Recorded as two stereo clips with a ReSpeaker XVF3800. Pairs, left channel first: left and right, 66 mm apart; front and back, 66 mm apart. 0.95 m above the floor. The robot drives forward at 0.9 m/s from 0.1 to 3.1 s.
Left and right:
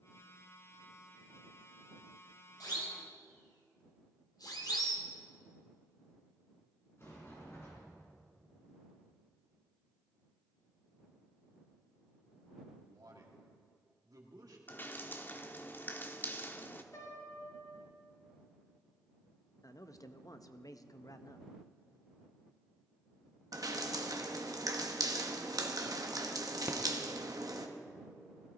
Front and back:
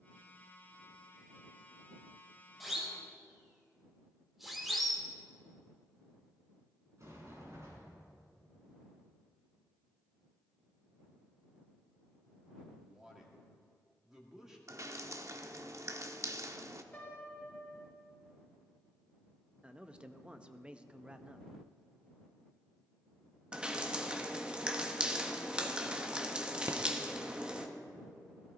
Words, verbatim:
I noticed him at once when Mason come riding up.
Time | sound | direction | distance
2.6 | a siren | 90° left | 3.5 m
7.0 | a sliding door | 140° left | 4.5 m
12.9 | a man speaking | 95° right | 2 m
14.7 | dripping | 145° left | 0.8 m
16.9 | a piano | 70° left | 4 m
19.6 | a man speaking | 110° left | 0.7 m
23.5 | dripping | 105° right | 1.1 m
26.7 | a rattle | 130° right | 0.6 m